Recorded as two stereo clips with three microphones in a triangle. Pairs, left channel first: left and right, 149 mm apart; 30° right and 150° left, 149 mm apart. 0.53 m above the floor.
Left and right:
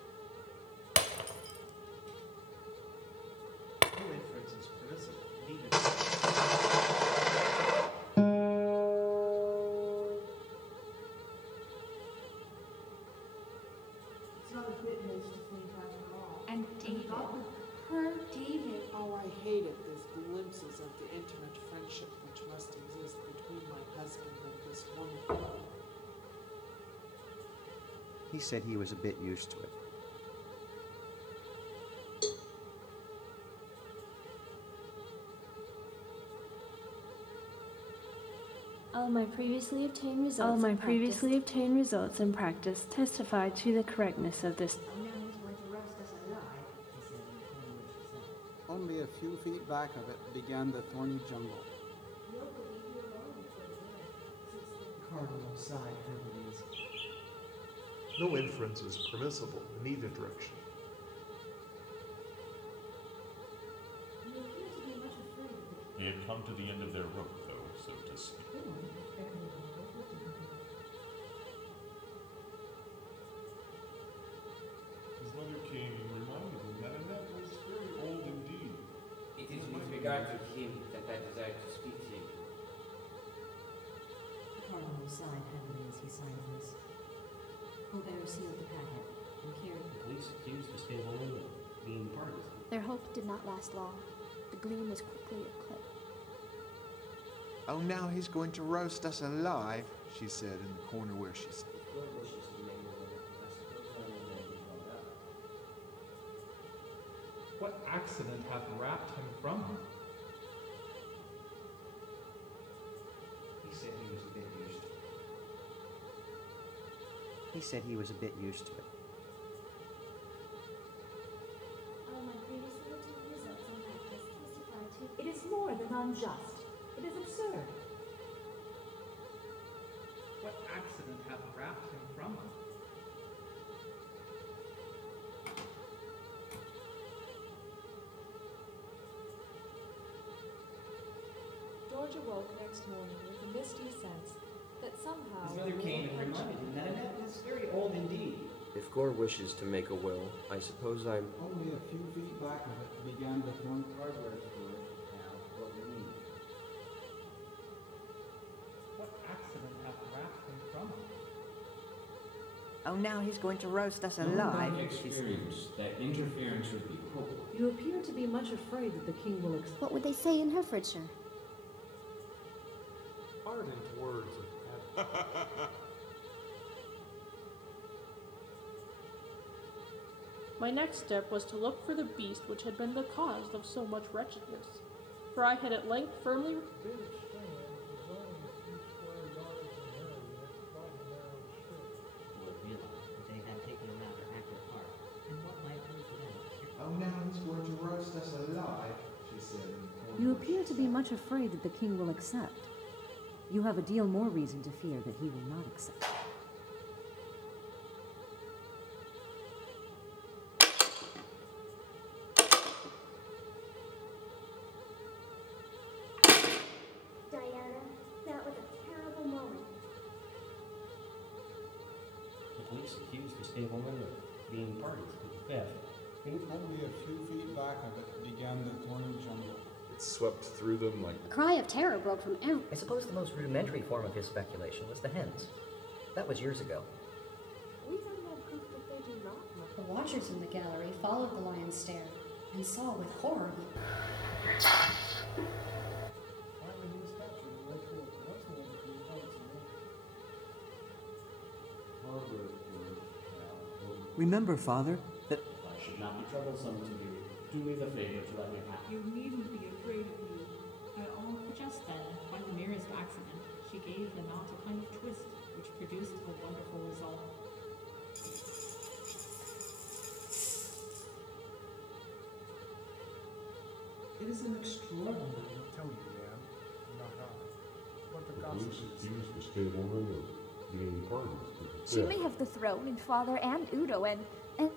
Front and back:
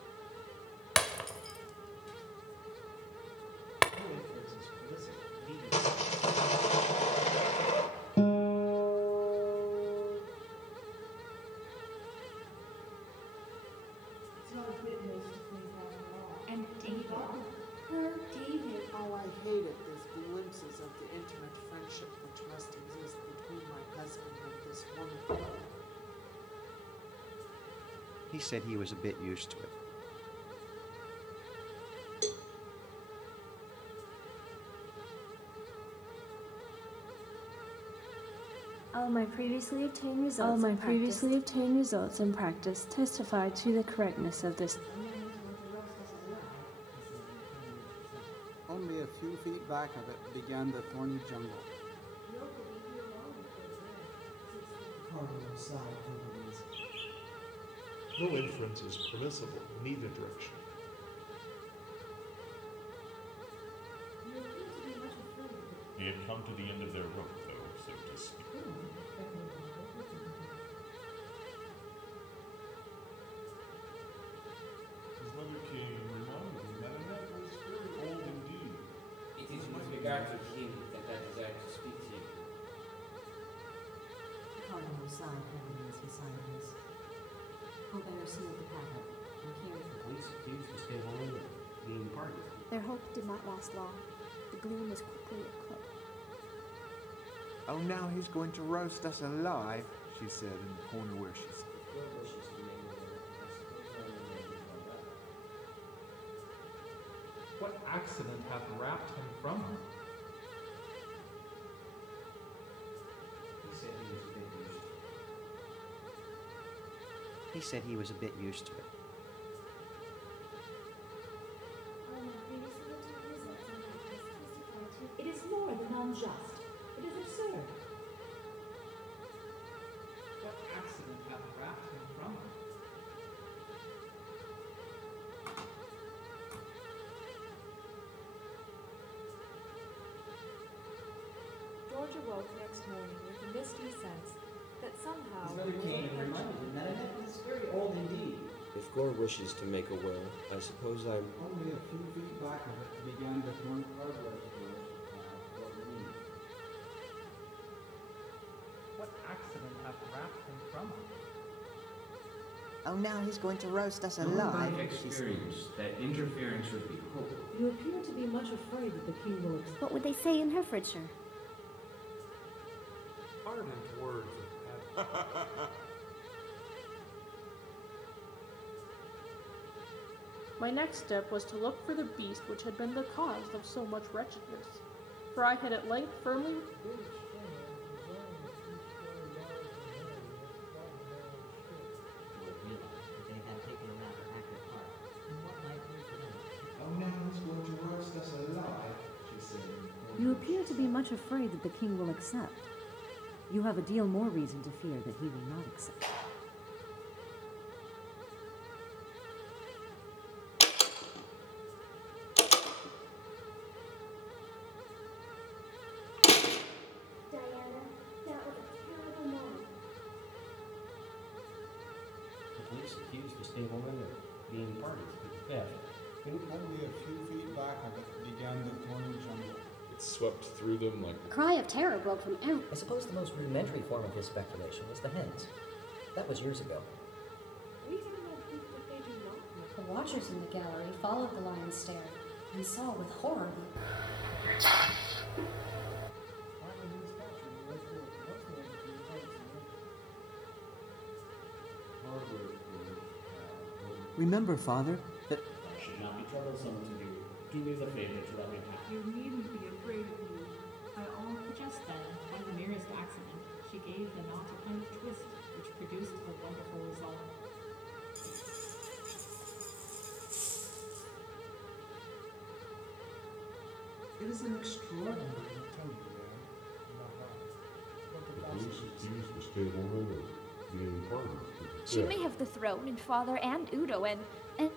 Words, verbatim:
And David, her David. Oh, I hate it. There's glimpses of the intimate friendship which must exist between my husband and this woman. He said he was a bit used to it. All my previously obtained results. All my previously obtained results and practice testify to the correctness of this. Only a few feet back of it began the thorny jungle. Cardinal side enemies. No inference is permissible in either direction. He had come to the end of their rope, though, so to speak. His mother came and reminded him that Annette was very old indeed. It is with regard to him that I desire to speak to you. Cardinal sighed heavily as he signed this. Colbert sealed the packet and carried the police accused the stable being pardoned. Their hope did not last long. The gleam was quickly eclipsed. Oh, now he's going to roast us alive, she said in the corner where she stood. What accident hath wrapped him from her? He said he was a bit used to it. He said he was a bit used to it. It is more than unjust. It is absurd. What accident hath wrapped him from her? George awoke next morning with a misty sense that somehow... His mother came and reminded him that Annette was very old indeed. If Gore wishes to make a will, I suppose I'm... Only a few feet back of it began the thorn hardware store. What accident hath wrapped him from her? Oh, now he's going to roast us alive. No experience that interference would be hope. You appear to be much afraid that the king will... What would they say in Herefordshire? Ardent words of My next step was to look for the beast which had been the cause of so much wretchedness, for I had at length firmly... You appear to be much afraid that the king will accept. You have a deal more reason to fear that he will not accept. Diana, that was a terrible moment. The police accused the stableman of being parties to the theft. Only a few feet back of it began the thorny jungle. Swept through them like... A cry of terror broke from every... I suppose the most rudimentary form of his speculation was the hens. That was years ago. We have no proof that they do not. The watchers in the gallery followed the lion's stare and saw with horror the... Remember, Father, that... I should not be troublesome to you. Do me the favor to let me pass. You needn't be afraid of me. I all just then, by the merest accident, she gave the knot a kind of twist, which produced a wonderful result. It is an extraordinary, I tell you, man. What the police accused the stableman of being pardoned. She may have the throne, and father, and Udo, and... and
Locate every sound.
1.0 s breaking glass: 115° right, 1.2 m
3.9 s a man speaking: straight behind, 9 m
5.7 s sawing: 5° right, 1.5 m
8.2 s a guitar: 5° left, 2.5 m
14.4 s a woman speaking: 160° left, 5.5 m
16.5 s a woman speaking: 175° left, 3.5 m
18.9 s a woman speaking: 80° right, 1.7 m
25.3 s knocking: straight ahead, 4.5 m
28.3 s a man speaking: 70° left, 0.6 m
32.2 s a cowbell: 135° left, 0.8 m
38.9 s a woman speaking: 90° right, 1.1 m
40.4 s a woman speaking: 155° left, 0.8 m
44.9 s a man speaking: 5° right, 5.5 m
48.7 s a man speaking: 115° left, 0.8 m
52.3 s a woman speaking: 125° right, 8.5 m
55.0 s a woman speaking: 175° right, 8 m
56.7 s a bird: 120° left, 2.5 m
58.2 s a man speaking: 30° right, 2 m
64.2 s a woman speaking: 85° right, 7.5 m
66.0 s a man speaking: 45° right, 3 m
68.5 s a woman speaking: 95° right, 7.5 m
75.2 s a man speaking: 70° right, 4 m
79.4 s a man speaking: 165° right, 9.5 m
84.6 s a woman speaking: 90° left, 5 m
89.9 s a man speaking: 100° right, 4.5 m
92.7 s a woman speaking: 15° right, 0.8 m
97.7 s a man speaking: 10° left, 0.7 m
101.7 s a man speaking: 55° right, 8.5 m
107.6 s a man speaking: 70° right, 2 m
113.6 s a man speaking: 100° right, 10 m
117.5 s a man speaking: 120° right, 0.7 m
122.0 s a woman speaking: 45° right, 6 m
125.2 s a woman speaking: 160° left, 1.7 m
130.4 s a man speaking: 170° right, 7 m
135.5 s a cupboard door: 80° left, 2.5 m
141.9 s a woman speaking: 140° right, 1.5 m
145.4 s a man speaking: 95° right, 8 m
148.8 s a man speaking: 15° right, 1.3 m
151.4 s a man speaking: 120° left, 4 m
153.9 s a man speaking: 165° right, 7.5 m
159.0 s a man speaking: 115° right, 2.5 m
162.8 s a man speaking: 150° left, 0.7 m
164.2 s a man speaking: 130° right, 8.5 m
167.5 s a woman speaking: 5° right, 1.6 m
169.8 s a woman speaking: 90° right, 0.7 m
173.4 s a man speaking: 40° left, 2.0 m
175.0 s laughter: 110° left, 1.4 m
180.6 s a woman speaking: 75° right, 0.9 m
186.7 s a man speaking: 165° right, 2.5 m
192.3 s a man speaking: 115° left, 5 m
196.8 s a man speaking: 45° right, 8.5 m
200.2 s a woman speaking: 70° right, 0.7 m
206.0 s a clap: 25° right, 9 m
210.6 s a door slam: 20° right, 1.1 m
217.3 s a woman speaking: 170° left, 2 m
222.6 s a man speaking: 65° right, 3.5 m
226.5 s a man speaking: 125° left, 3 m
229.9 s a man speaking: 30° right, 1.6 m
231.2 s a woman speaking: 120° left, 1.0 m
232.7 s a man speaking: 10° left, 2.0 m
237.8 s a woman speaking: 145° left, 1.6 m
239.8 s a woman speaking: 75° right, 3 m
243.8 s a hiss: 120° left, 0.5 m
246.6 s a man speaking: 35° left, 3.5 m
252.0 s a man speaking: 135° right, 4 m
254.2 s a man speaking: 45° right, 0.7 m
255.5 s a man speaking: 40° right, 9 m
258.9 s a woman speaking: 70° left, 5.5 m
261.5 s a woman speaking: 120° left, 4 m
268.1 s a dropped coin: 100° left, 4 m
274.2 s a woman speaking: 125° right, 4 m
275.7 s a man speaking: 160° left, 2.5 m
278.4 s a man speaking: 55° right, 2 m
281.9 s a woman speaking: 55° left, 0.6 m